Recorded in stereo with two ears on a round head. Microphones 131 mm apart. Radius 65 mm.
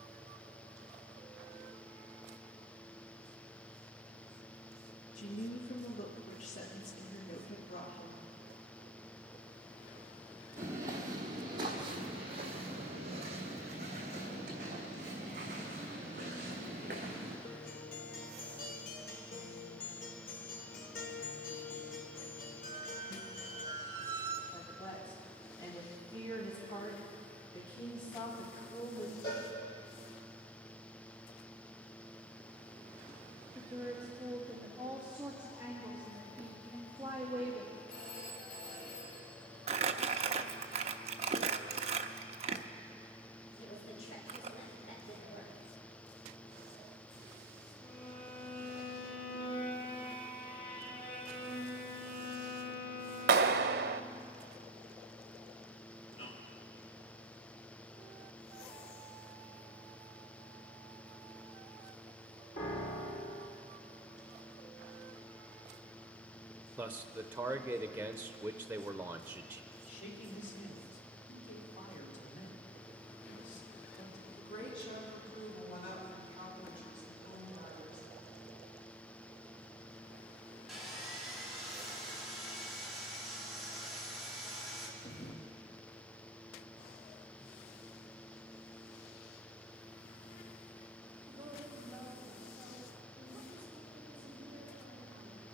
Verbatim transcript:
She knew from the look which sentence in her note had brought home. And in fear in his heart, the king stopped and coolly the birds filled with all sorts of angles in their feet and fly away with it. It was the treacherous left that did work. Plus the target against which they were launched. Shaking his hands, he gave fire to men. The great shout of approval went out from cowpunchers and bullriders.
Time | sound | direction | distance
5.1 | a woman speaking | 55° left (ahead or behind) | 2.5 m
10.6 | footsteps | 20° right (ahead or behind) | 2.5 m
17.4 | a guitar | 60° left (ahead or behind) | 1.6 m
22.6 | a squeak | 30° right (ahead or behind) | 1.5 m
24.5 | a woman speaking | 35° left (ahead or behind) | 7.5 m
29.2 | a cowbell | 30° left (ahead or behind) | 6.5 m
33.5 | a woman speaking | 10° right (ahead or behind) | 2.0 m
37.9 | a phone ringing | 55° left (ahead or behind) | 6.5 m
39.7 | crumpling | 45° right (ahead or behind) | 0.8 m
43.5 | a woman speaking | 45° left (ahead or behind) | 7 m
47.8 | a violin | 45° left (ahead or behind) | 7 m
53.3 | a clap | 75° right (ahead or behind) | 0.6 m
56.1 | a man speaking | 40° left (ahead or behind) | 2.5 m
62.6 | a piano | 80° left | 3.5 m
66.8 | a man speaking | 10° right (ahead or behind) | 0.6 m
69.7 | a man speaking | 55° left (ahead or behind) | 2.5 m
74.3 | a woman speaking | 35° left (ahead or behind) | 7 m
80.7 | sawing | centre (ahead or behind) | 3 m
85.0 | a thud | 45° left (ahead or behind) | 4.5 m
91.3 | a woman speaking | 10° right (ahead or behind) | 3.5 m